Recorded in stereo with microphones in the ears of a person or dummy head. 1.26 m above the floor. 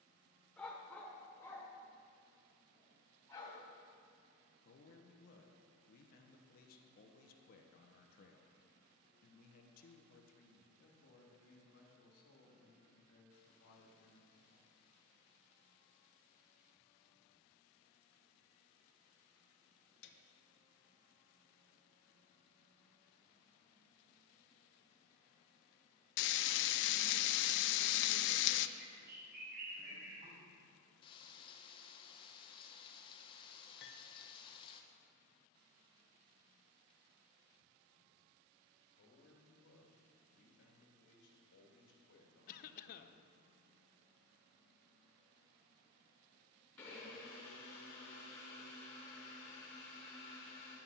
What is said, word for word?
Go where we would, we found the fleas always quick on our trail, and we had two or three. Therefore, the flea's much more slower compared to wild animals.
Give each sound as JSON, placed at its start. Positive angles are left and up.
{"t": 0.6, "sound": "a dog barking", "side_deg": 5, "distance_m": 1.4}
{"t": 4.6, "sound": "a man speaking", "side_deg": 45, "distance_m": 1.1}
{"t": 10.8, "sound": "a man speaking", "side_deg": 75, "distance_m": 2.5}
{"t": 20.0, "sound": "a piano", "side_deg": 65, "distance_m": 1.0}
{"t": 26.2, "sound": "frying", "side_deg": 65, "distance_m": 0.5}
{"t": 28.8, "sound": "a bird", "side_deg": -50, "distance_m": 4.0}
{"t": 31.0, "sound": "frying", "side_deg": 30, "distance_m": 1.0}
{"t": 33.8, "sound": "cutlery clinking", "side_deg": 65, "distance_m": 1.1}
{"t": 39.0, "sound": "a man speaking", "side_deg": 75, "distance_m": 2.5}
{"t": 42.5, "sound": "a cough", "side_deg": 50, "distance_m": 0.7}
{"t": 46.8, "sound": "a blender", "side_deg": 15, "distance_m": 4.0}